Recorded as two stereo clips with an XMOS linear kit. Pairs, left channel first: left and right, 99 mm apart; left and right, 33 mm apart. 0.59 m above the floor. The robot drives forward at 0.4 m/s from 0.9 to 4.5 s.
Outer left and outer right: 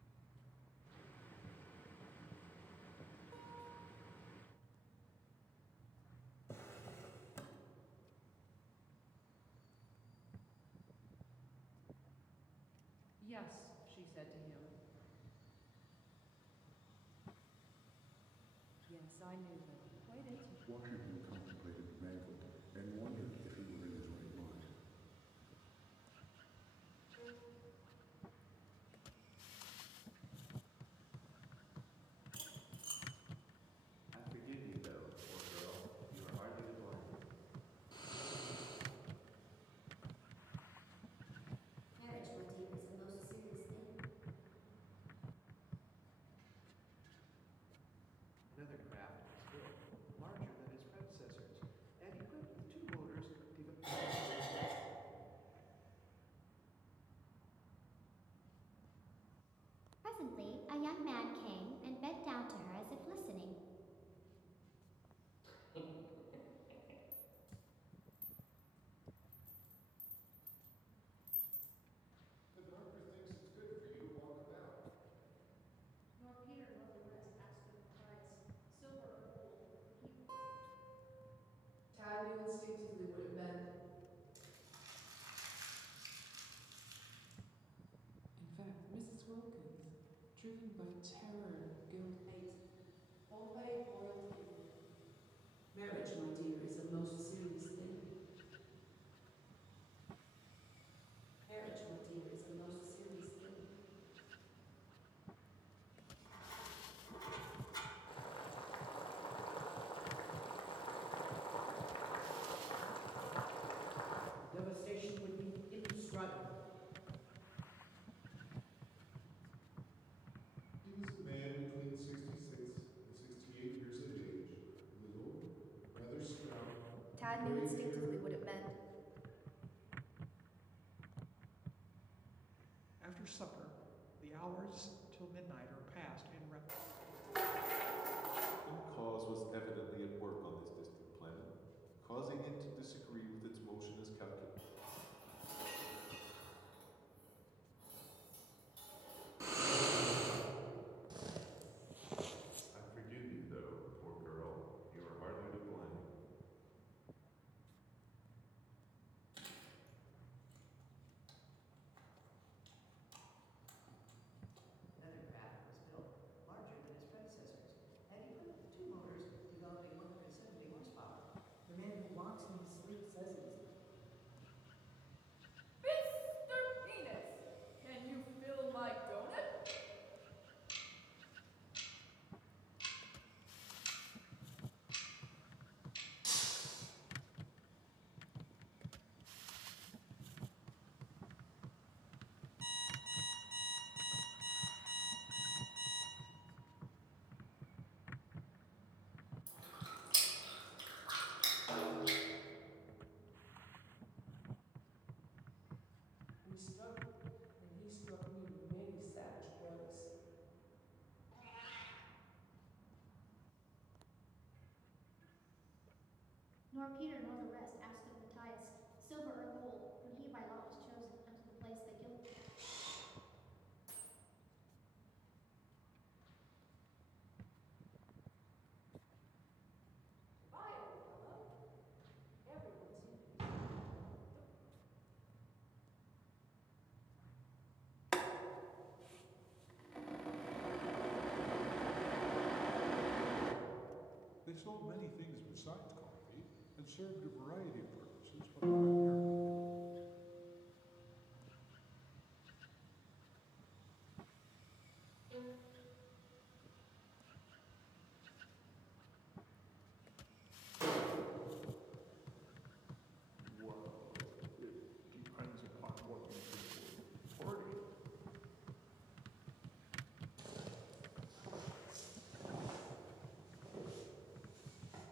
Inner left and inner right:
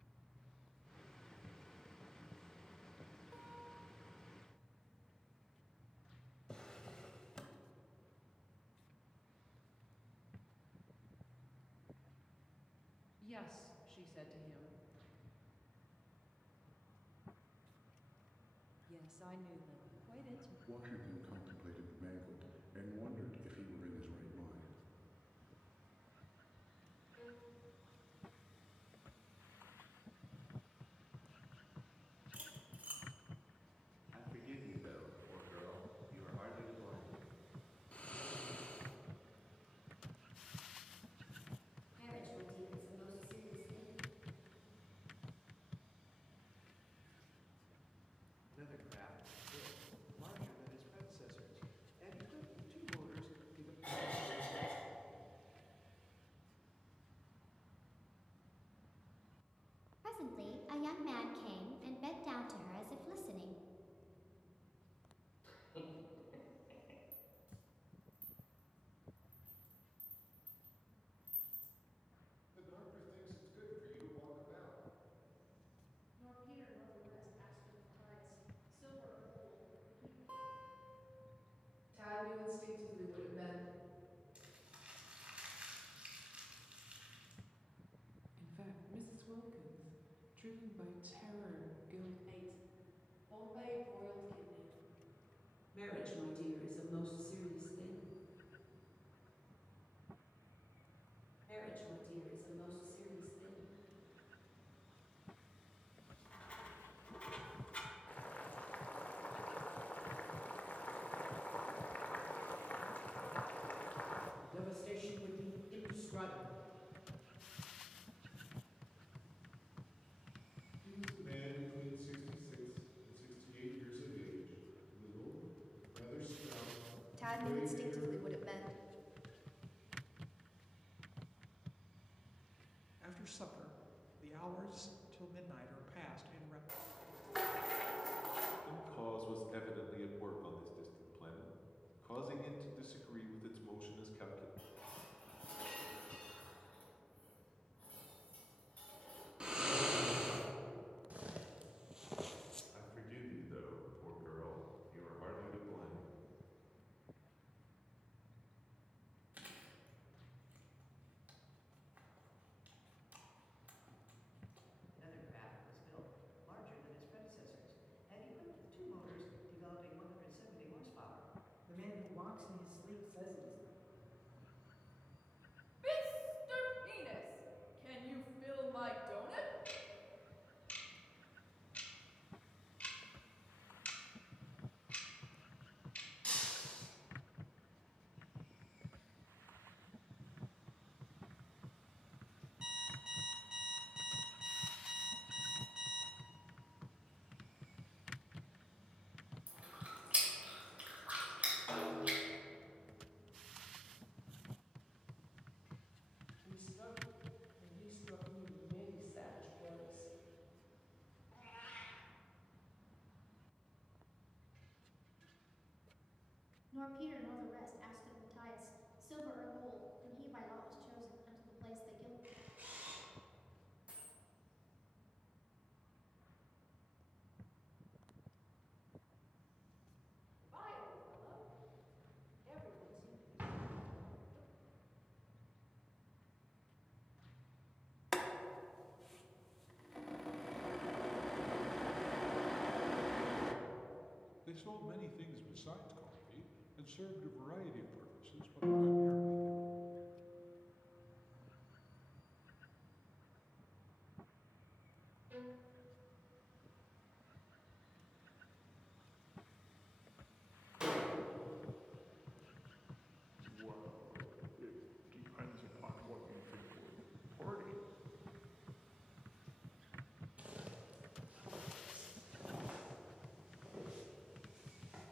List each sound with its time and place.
3.3 s a guitar: 55° right (ahead or behind), 1.0 m; by 4.1 s 45° right (ahead or behind), 1.2 m
6.5 s a drawer: 25° left (ahead or behind), 0.5 m
13.2 s a woman speaking: 20° left (ahead or behind), 0.7 m
18.9 s a woman speaking: 20° right (ahead or behind), 0.6 m
20.7 s a man speaking: 35° right (ahead or behind), 0.9 m
27.1 s a violin: 60° left (ahead or behind), 2.5 m
32.3 s cutlery clinking: 55° right (ahead or behind), 0.8 m
34.1 s a man speaking: 40° right (ahead or behind), 1.1 m
37.9 s snoring: 45° left (ahead or behind), 0.6 m
42.0 s a woman speaking: 55° left (ahead or behind), 2.5 m
48.5 s a man speaking: 15° right (ahead or behind), 1.3 m
53.8 s a cough: 60° left (ahead or behind), 1.8 m
60.0 s a woman speaking: 10° right (ahead or behind), 0.7 m
65.4 s laughter: 65° left (ahead or behind), 1.7 m
67.1 s a rattle: 55° right (ahead or behind), 1.4 m
72.5 s a man speaking: 60° left (ahead or behind), 2.5 m
76.2 s a woman speaking: 5° left (ahead or behind), 1.4 m
80.3 s a guitar: 45° right (ahead or behind), 1.1 m
81.9 s a woman speaking: 65° right (ahead or behind), 2.5 m
84.3 s crumpling: 40° right (ahead or behind), 1.3 m
88.4 s a woman speaking: 55° right (ahead or behind), 1.0 m
92.3 s a woman speaking: 40° right (ahead or behind), 3 m
95.7 s a woman speaking: 35° left (ahead or behind), 2 m
101.5 s a woman speaking: 75° left (ahead or behind), 3 m
106.0 s writing: 45° left (ahead or behind), 0.8 m
108.1 s boiling: 60° left (ahead or behind), 0.5 m
114.4 s a man speaking: 15° left (ahead or behind), 0.9 m
120.8 s a man speaking: 65° left (ahead or behind), 2.5 m
127.2 s a woman speaking: 15° right (ahead or behind), 0.8 m
133.0 s a man speaking: 10° right (ahead or behind), 0.7 m
136.7 s a rattle: centre (ahead or behind), 0.9 m
138.7 s a man speaking: 45° left (ahead or behind), 0.9 m
144.6 s dishes clattering: 65° left (ahead or behind), 2.5 m
149.4 s snoring: 30° right (ahead or behind), 1.1 m
151.1 s footsteps: 55° right (ahead or behind), 0.9 m; by 152.6 s 20° left (ahead or behind), 0.6 m
152.7 s a man speaking: 20° left (ahead or behind), 1.5 m
159.3 s chewing: 60° right (ahead or behind), 1.2 m
164.9 s a man speaking: 50° left (ahead or behind), 2 m
171.7 s a man speaking: 40° right (ahead or behind), 1.4 m
175.8 s a shout: 20° right (ahead or behind), 1.3 m
179.7 s ticking: 50° left (ahead or behind), 0.9 m
186.2 s breaking glass: 45° left (ahead or behind), 1.1 m
192.6 s an alarm clock: 25° right (ahead or behind), 0.9 m
199.5 s chewing: 50° right (ahead or behind), 1.8 m
201.7 s a snare drum: 85° left, 1.9 m
206.4 s a woman speaking: 55° left (ahead or behind), 2 m
211.3 s a cat meowing: 65° left (ahead or behind), 0.9 m
216.7 s a woman speaking: 10° right (ahead or behind), 1.5 m
222.2 s a camera shutter: 75° right (ahead or behind), 1.6 m
223.9 s a dropped coin: 40° right (ahead or behind), 2 m
230.4 s a woman speaking: 30° right (ahead or behind), 1.6 m
233.4 s an explosion: 75° right (ahead or behind), 0.7 m
238.1 s boiling: 10° left (ahead or behind), 0.7 m
244.5 s a man speaking: 30° left (ahead or behind), 0.6 m
248.6 s a guitar: 45° left (ahead or behind), 1.4 m
255.3 s a violin: 70° right (ahead or behind), 0.6 m
260.8 s a door slam: 30° right (ahead or behind), 1.6 m
263.4 s a man speaking: 45° right (ahead or behind), 0.7 m
270.4 s footsteps: 45° right (ahead or behind), 0.8 m; by 275.0 s 40° right (ahead or behind), 3 m